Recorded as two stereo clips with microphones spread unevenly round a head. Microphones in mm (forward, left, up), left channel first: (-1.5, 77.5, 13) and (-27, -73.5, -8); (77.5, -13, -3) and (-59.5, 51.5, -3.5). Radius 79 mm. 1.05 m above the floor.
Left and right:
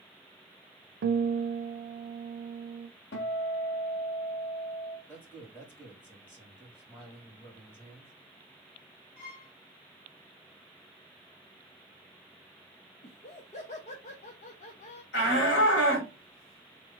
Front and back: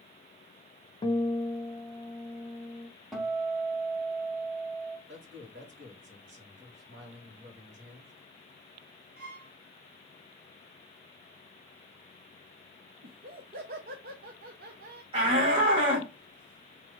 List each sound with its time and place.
1.0 s a guitar: 85° right, 0.5 m
3.1 s a guitar: 65° left, 1.4 m
5.1 s a man speaking: 160° left, 2.5 m
9.2 s a violin: 165° left, 2 m
13.0 s laughter: 130° left, 0.7 m
15.1 s a shout: 100° left, 1.7 m